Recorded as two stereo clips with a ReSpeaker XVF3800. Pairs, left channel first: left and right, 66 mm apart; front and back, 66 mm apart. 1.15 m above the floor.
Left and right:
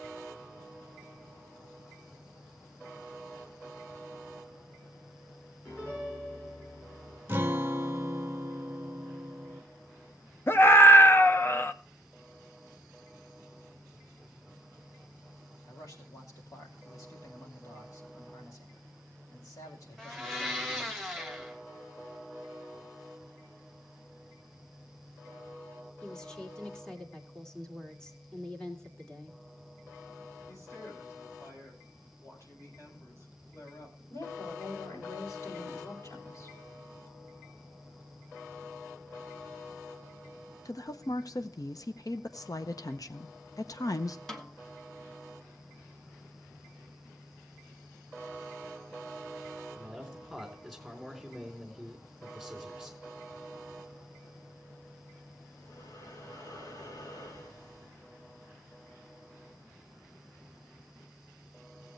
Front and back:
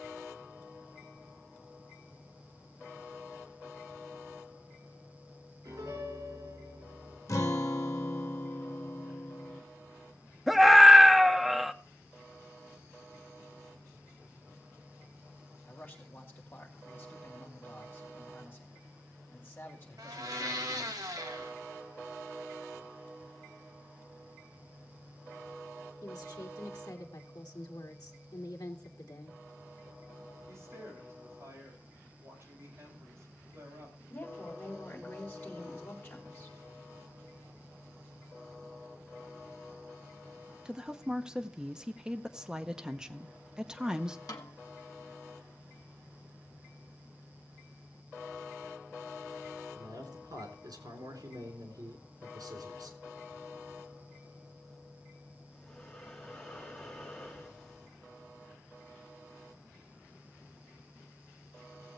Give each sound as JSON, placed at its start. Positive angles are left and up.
{"t": 5.7, "sound": "a piano", "azimuth_deg": 145, "distance_m": 8.5}
{"t": 7.3, "sound": "a guitar", "azimuth_deg": -35, "distance_m": 0.8}
{"t": 10.5, "sound": "a scream", "azimuth_deg": 90, "distance_m": 0.8}
{"t": 15.7, "sound": "a man speaking", "azimuth_deg": 60, "distance_m": 2.5}
{"t": 20.0, "sound": "a blender", "azimuth_deg": 175, "distance_m": 1.9}
{"t": 26.0, "sound": "a woman speaking", "azimuth_deg": 10, "distance_m": 2.0}
{"t": 30.5, "sound": "a woman speaking", "azimuth_deg": 130, "distance_m": 6.0}
{"t": 34.1, "sound": "a woman speaking", "azimuth_deg": 60, "distance_m": 4.0}
{"t": 40.6, "sound": "a woman speaking", "azimuth_deg": 105, "distance_m": 0.7}
{"t": 44.3, "sound": "a snare drum", "azimuth_deg": 10, "distance_m": 1.2}
{"t": 49.8, "sound": "a man speaking", "azimuth_deg": 175, "distance_m": 3.5}
{"t": 55.5, "sound": "breathing", "azimuth_deg": 80, "distance_m": 2.5}